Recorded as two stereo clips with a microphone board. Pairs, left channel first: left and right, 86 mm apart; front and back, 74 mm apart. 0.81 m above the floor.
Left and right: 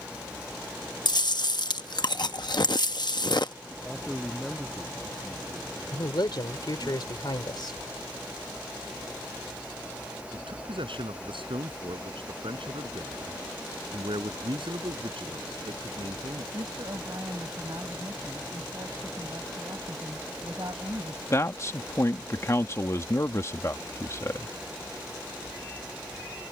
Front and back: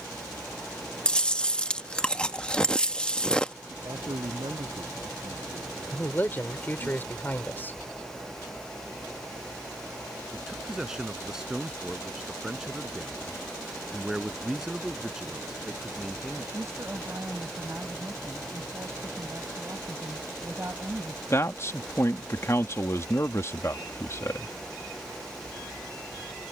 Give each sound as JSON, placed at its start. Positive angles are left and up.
{"t": 1.1, "sound": "chewing", "azimuth_deg": 75}
{"t": 3.7, "sound": "a man speaking", "azimuth_deg": -175}
{"t": 5.9, "sound": "a man speaking", "azimuth_deg": 60}
{"t": 10.3, "sound": "a man speaking", "azimuth_deg": -100}
{"t": 16.5, "sound": "a woman speaking", "azimuth_deg": -130}
{"t": 21.3, "sound": "a man speaking", "azimuth_deg": 40}